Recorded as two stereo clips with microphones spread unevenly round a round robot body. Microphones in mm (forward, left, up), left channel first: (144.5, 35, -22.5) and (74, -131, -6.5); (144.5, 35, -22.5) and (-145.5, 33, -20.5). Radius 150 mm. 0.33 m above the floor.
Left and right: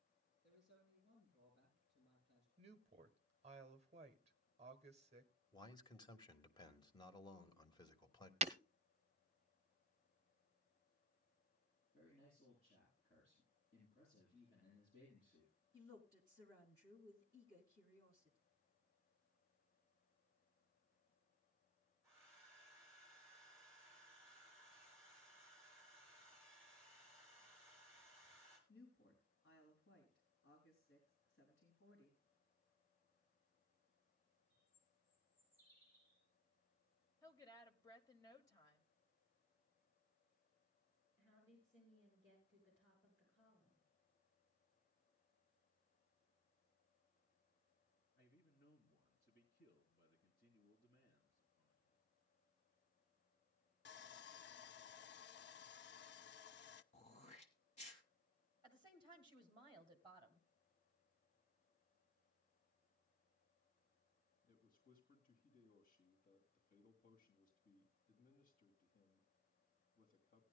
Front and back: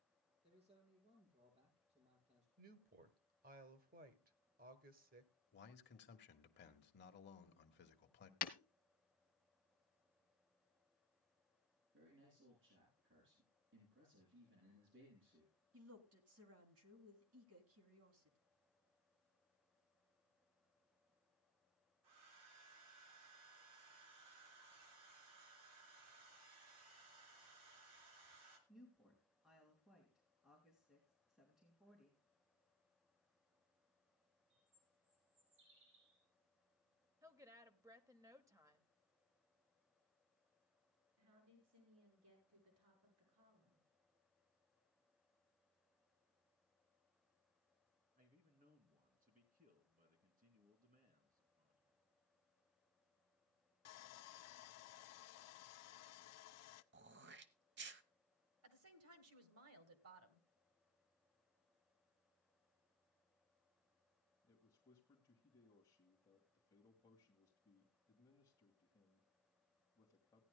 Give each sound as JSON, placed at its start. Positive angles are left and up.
{"t": 0.4, "sound": "a man speaking", "azimuth_deg": 110, "distance_m": 9.0}
{"t": 2.6, "sound": "a woman speaking", "azimuth_deg": -145, "distance_m": 0.9}
{"t": 5.5, "sound": "a man speaking", "azimuth_deg": 25, "distance_m": 1.4}
{"t": 8.4, "sound": "breaking glass", "azimuth_deg": -60, "distance_m": 0.7}
{"t": 11.9, "sound": "a man speaking", "azimuth_deg": 130, "distance_m": 7.0}
{"t": 15.7, "sound": "a woman speaking", "azimuth_deg": 140, "distance_m": 3.0}
{"t": 22.0, "sound": "a hair dryer", "azimuth_deg": 165, "distance_m": 3.5}
{"t": 28.7, "sound": "a woman speaking", "azimuth_deg": 90, "distance_m": 3.5}
{"t": 34.5, "sound": "a bird", "azimuth_deg": 130, "distance_m": 8.0}
{"t": 37.2, "sound": "a woman speaking", "azimuth_deg": 110, "distance_m": 1.0}
{"t": 41.2, "sound": "a woman speaking", "azimuth_deg": 160, "distance_m": 5.0}
{"t": 48.2, "sound": "a man speaking", "azimuth_deg": 120, "distance_m": 3.0}
{"t": 53.9, "sound": "sawing", "azimuth_deg": 40, "distance_m": 0.6}
{"t": 56.9, "sound": "throat clearing", "azimuth_deg": 130, "distance_m": 0.8}
{"t": 58.6, "sound": "a woman speaking", "azimuth_deg": 175, "distance_m": 1.8}
{"t": 64.4, "sound": "a man speaking", "azimuth_deg": 75, "distance_m": 2.0}